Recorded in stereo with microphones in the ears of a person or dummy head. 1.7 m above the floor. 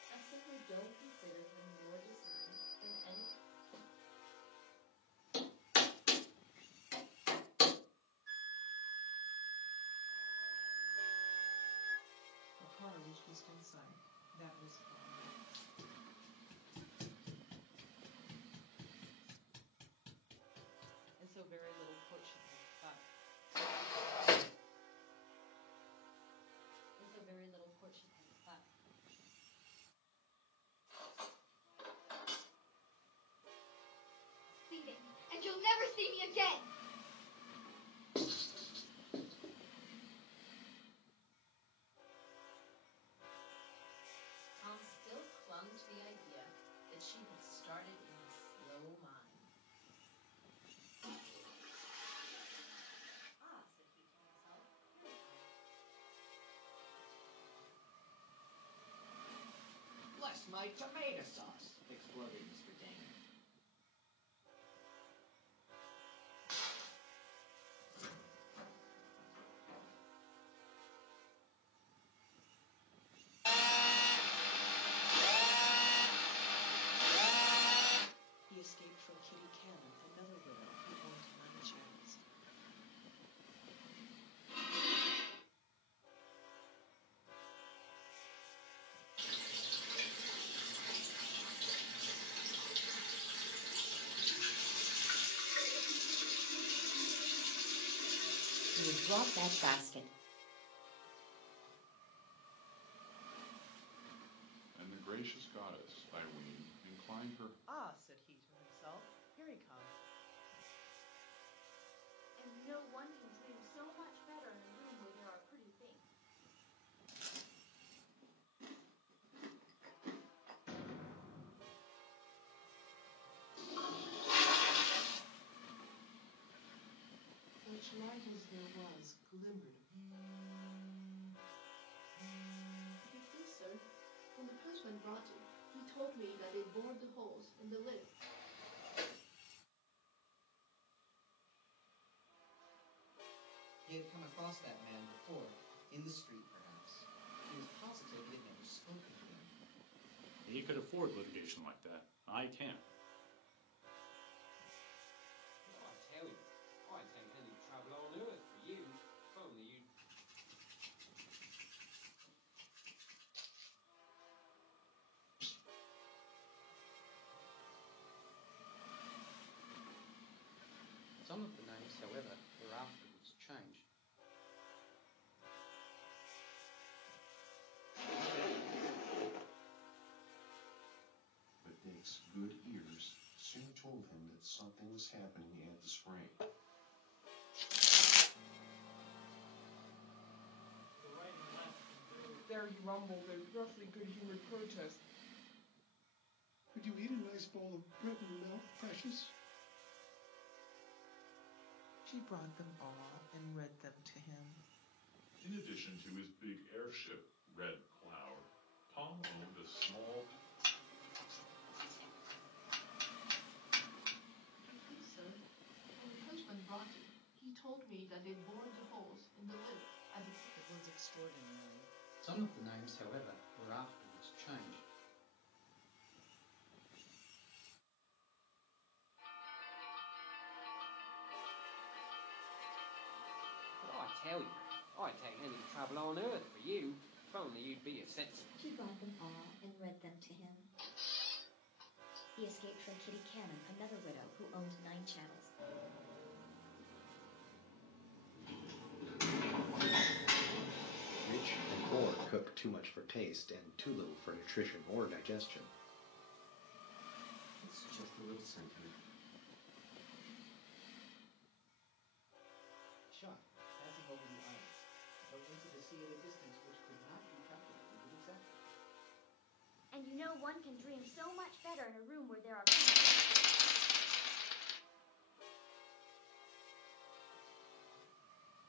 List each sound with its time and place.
0.1 s a woman speaking: 45° left (ahead or behind), 1.9 m
2.2 s an alarm clock: 45° left (ahead or behind), 2.5 m
3.7 s a snare drum: 10° right (ahead or behind), 1.4 m
5.3 s hammering: 55° left (ahead or behind), 1.7 m
8.3 s a flute: 50° right (ahead or behind), 1.9 m
12.6 s a woman speaking: 60° left (ahead or behind), 1.7 m
15.5 s tape being pulled: centre (ahead or behind), 1.9 m
21.2 s a woman speaking: 35° right (ahead or behind), 0.7 m
23.6 s a sliding door: 20° left (ahead or behind), 0.6 m
27.0 s a woman speaking: 10° right (ahead or behind), 1.7 m
30.9 s cutlery clinking: 5° left (ahead or behind), 2.0 m
34.7 s a shout: 10° left (ahead or behind), 1.4 m
38.1 s writing: centre (ahead or behind), 1.6 m
44.5 s a woman speaking: 30° left (ahead or behind), 2.5 m
51.0 s a toilet flushing: centre (ahead or behind), 2.5 m
53.4 s a woman speaking: 50° left (ahead or behind), 2 m
60.2 s a man speaking: 25° right (ahead or behind), 1.3 m
66.5 s a gunshot: 60° right (ahead or behind), 1.1 m
67.8 s a cupboard door: 65° left (ahead or behind), 1.9 m
73.5 s a phone buzzing: 10° left (ahead or behind), 1.8 m
78.5 s a woman speaking: 60° left (ahead or behind), 0.7 m
84.5 s dishes clattering: 10° left (ahead or behind), 1.7 m
89.2 s a running tap: 60° right (ahead or behind), 1.6 m
94.3 s a running tap: 55° left (ahead or behind), 1.7 m
98.8 s a woman speaking: 25° right (ahead or behind), 0.5 m
104.8 s a man speaking: 25° right (ahead or behind), 0.6 m
107.7 s a woman speaking: 5° left (ahead or behind), 0.7 m
112.4 s a woman speaking: 15° left (ahead or behind), 1.5 m
117.1 s chewing: 40° right (ahead or behind), 0.8 m
120.7 s an explosion: 50° left (ahead or behind), 3 m
123.6 s a toilet flushing: 60° left (ahead or behind), 1.0 m
127.7 s a woman speaking: 50° left (ahead or behind), 2 m
129.9 s a phone buzzing: 40° right (ahead or behind), 0.9 m
133.0 s a woman speaking: 40° right (ahead or behind), 1.0 m
138.2 s a sliding door: 45° left (ahead or behind), 2.5 m
143.9 s a man speaking: 40° right (ahead or behind), 1.5 m
150.5 s a man speaking: 80° right, 0.6 m
155.7 s a man speaking: 35° left (ahead or behind), 1.4 m
160.0 s scissors: 10° right (ahead or behind), 1.4 m
163.3 s crumpling: 20° right (ahead or behind), 0.9 m
165.4 s a clunk: 30° left (ahead or behind), 2.5 m
171.2 s a man speaking: centre (ahead or behind), 0.8 m
178.0 s a zipper: 45° left (ahead or behind), 0.7 m
181.6 s a man speaking: 35° left (ahead or behind), 2.5 m
186.4 s crumpling: 65° left (ahead or behind), 0.5 m
188.3 s a microwave: 25° left (ahead or behind), 1.5 m
191.0 s a man speaking: 45° left (ahead or behind), 2.5 m
192.5 s a woman speaking: 15° left (ahead or behind), 0.9 m
196.8 s a man speaking: 40° left (ahead or behind), 0.8 m
202.1 s a woman speaking: 60° left (ahead or behind), 0.6 m
205.4 s a man speaking: 30° left (ahead or behind), 2.5 m
209.2 s chopping: 15° right (ahead or behind), 1.0 m
214.6 s a woman speaking: 5° left (ahead or behind), 2.5 m
220.6 s a woman speaking: 75° right (ahead or behind), 0.6 m
222.2 s a man speaking: 60° left (ahead or behind), 1.1 m
229.2 s a bell: 45° left (ahead or behind), 0.8 m
233.8 s a man speaking: 15° right (ahead or behind), 0.6 m
238.6 s a woman speaking: 25° left (ahead or behind), 1.2 m
240.8 s a squeak: 60° left (ahead or behind), 1.4 m
242.4 s a woman speaking: 40° left (ahead or behind), 0.7 m
245.6 s a sliding door: 20° left (ahead or behind), 2.5 m
251.3 s a man speaking: 50° left (ahead or behind), 0.5 m
257.6 s a man speaking: 40° left (ahead or behind), 2.5 m
263.1 s a man speaking: 30° left (ahead or behind), 1.1 m
269.9 s a woman speaking: 10° left (ahead or behind), 0.7 m
272.7 s a rattle: 75° left (ahead or behind), 0.7 m